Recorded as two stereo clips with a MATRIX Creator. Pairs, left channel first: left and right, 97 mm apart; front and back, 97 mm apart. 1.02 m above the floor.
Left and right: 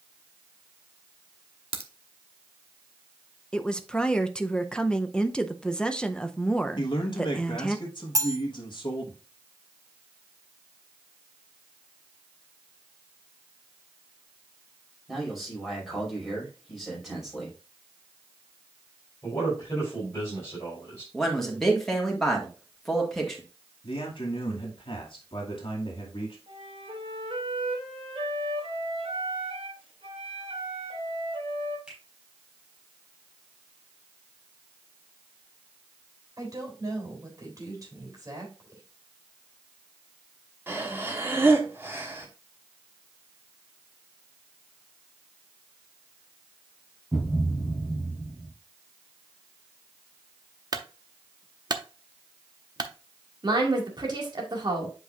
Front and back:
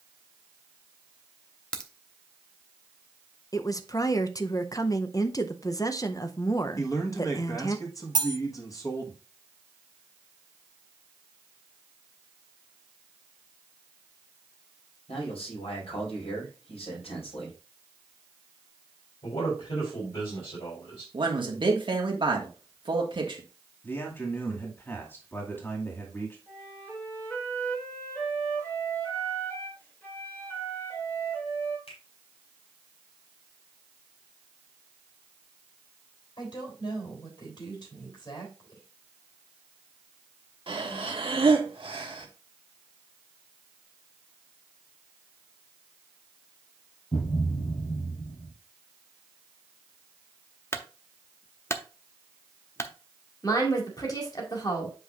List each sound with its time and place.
1.7 s a crack: 80° right, 1.0 m
3.5 s a woman speaking: 15° left, 0.6 m
6.8 s a man speaking: 55° left, 1.4 m
8.2 s cutlery clinking: 140° right, 0.6 m
15.1 s a man speaking: straight ahead, 5.5 m
19.2 s a man speaking: 25° left, 4.5 m
21.1 s a man speaking: 175° left, 1.3 m
23.8 s a man speaking: 70° left, 2 m
26.5 s a flute: 75° right, 3 m
31.9 s a finger snap: 10° right, 5 m
36.4 s a woman speaking: 40° right, 3.5 m
40.7 s breathing: 155° right, 1.2 m
47.1 s a thud: 10° right, 5 m
50.7 s a clunk: 55° right, 0.7 m
53.4 s a woman speaking: 50° right, 2 m